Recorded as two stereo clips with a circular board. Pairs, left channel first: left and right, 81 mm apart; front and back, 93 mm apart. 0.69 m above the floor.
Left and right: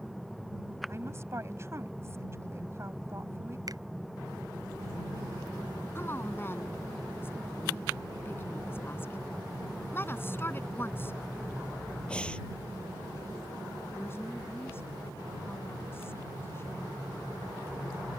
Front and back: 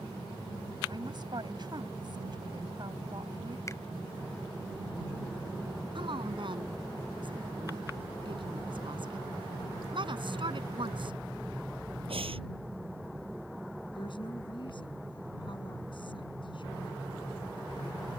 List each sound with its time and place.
0.9 s a woman speaking: 145° right
3.7 s a finger snap: 55° right
6.0 s a woman speaking: 150° left
12.1 s breathing: 165° left
13.9 s a woman speaking: 30° left